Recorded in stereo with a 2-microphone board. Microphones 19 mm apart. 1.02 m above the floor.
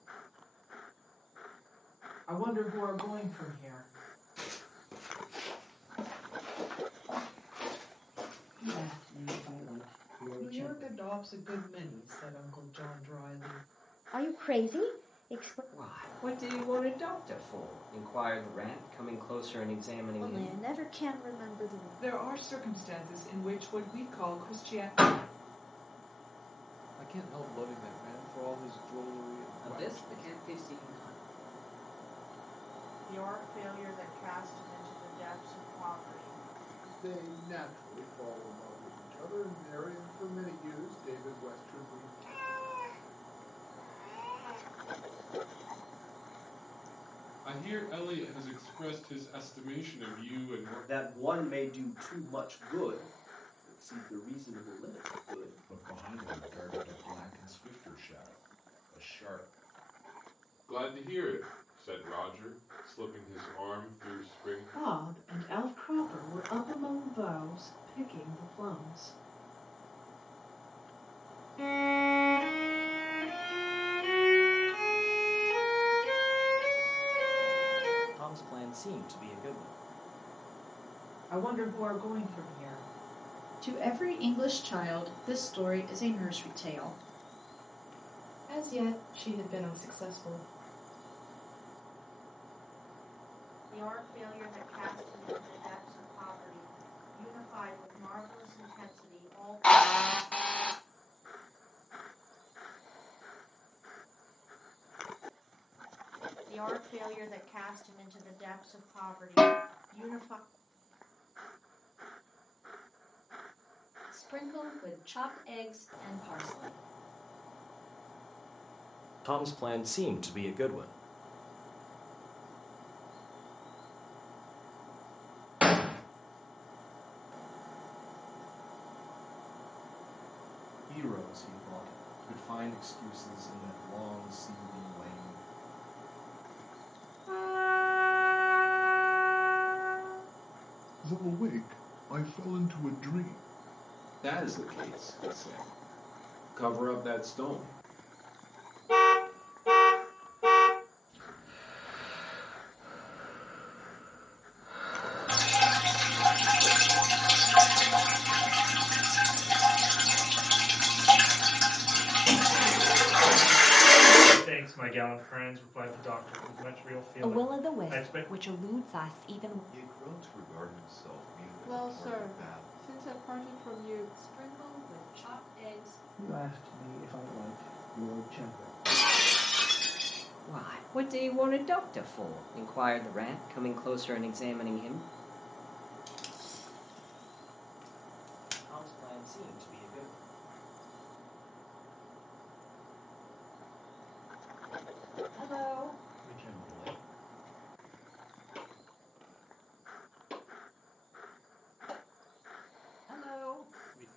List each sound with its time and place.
2.3 s a woman speaking: 55° right (ahead or behind), 2 m
4.4 s footsteps: 5° right (ahead or behind), 1.0 m; by 9.5 s 60° right (ahead or behind), 4 m
8.6 s a man speaking: 55° right (ahead or behind), 1.7 m
10.4 s a woman speaking: 70° right (ahead or behind), 3.5 m
14.1 s a woman speaking: 70° right (ahead or behind), 0.5 m
15.7 s a man speaking: 60° left (ahead or behind), 1.4 m
20.2 s a woman speaking: centre (ahead or behind), 0.7 m
22.0 s a woman speaking: 70° left (ahead or behind), 1.4 m
25.0 s a door slam: 65° right (ahead or behind), 3.5 m
27.0 s a man speaking: 60° left (ahead or behind), 0.7 m
29.6 s a man speaking: 75° right (ahead or behind), 2.5 m
33.1 s a woman speaking: 30° right (ahead or behind), 1.5 m
37.0 s a man speaking: 20° right (ahead or behind), 1.1 m
42.2 s a cat meowing: 60° right (ahead or behind), 0.9 m
47.4 s a man speaking: 35° right (ahead or behind), 1.7 m
50.9 s a man speaking: 55° right (ahead or behind), 1.8 m
55.7 s a man speaking: 70° left (ahead or behind), 2 m
60.7 s a man speaking: 75° right (ahead or behind), 3.5 m
64.7 s a woman speaking: 70° right (ahead or behind), 2.5 m
71.6 s a violin: 40° left (ahead or behind), 1.5 m
78.2 s a man speaking: centre (ahead or behind), 0.6 m
81.3 s a woman speaking: 80° right, 3 m
83.6 s a woman speaking: 55° right (ahead or behind), 1.5 m
88.5 s a woman speaking: 65° right (ahead or behind), 3.5 m
93.7 s a woman speaking: 80° right, 3 m
99.6 s a drill: 80° left, 0.5 m
106.5 s a woman speaking: 60° right (ahead or behind), 1.1 m
109.4 s a snare drum: 85° left, 1.5 m
114.1 s a woman speaking: 55° right (ahead or behind), 2 m
119.2 s a man speaking: 10° left (ahead or behind), 0.7 m
125.6 s a gunshot: 70° right (ahead or behind), 0.6 m
130.9 s a man speaking: 30° left (ahead or behind), 1.2 m
137.3 s a trumpet: 5° right (ahead or behind), 0.7 m
141.0 s a man speaking: 60° right (ahead or behind), 0.6 m
144.2 s a man speaking: 50° right (ahead or behind), 1.2 m
148.9 s an alarm: 65° right (ahead or behind), 1.7 m
151.1 s breathing: 55° right (ahead or behind), 4 m
155.3 s dripping: 70° left (ahead or behind), 1.5 m
162.3 s a toilet flushing: 70° left (ahead or behind), 1.6 m
164.4 s a man speaking: 55° right (ahead or behind), 2.5 m
167.2 s a woman speaking: 35° right (ahead or behind), 0.5 m
169.7 s a man speaking: 70° right (ahead or behind), 3 m
171.7 s a woman speaking: 25° right (ahead or behind), 0.6 m
174.2 s a woman speaking: 80° right, 3.5 m
176.2 s a man speaking: 70° right (ahead or behind), 3.5 m
178.8 s breaking glass: 65° left (ahead or behind), 1.5 m
180.5 s a man speaking: 10° left (ahead or behind), 0.6 m
186.1 s tape being pulled: centre (ahead or behind), 0.9 m
188.7 s a man speaking: 80° right, 3.5 m
195.4 s a man speaking: 60° right (ahead or behind), 2.5 m
196.9 s chopping: 80° right, 4 m
203.1 s a man speaking: 10° left (ahead or behind), 0.8 m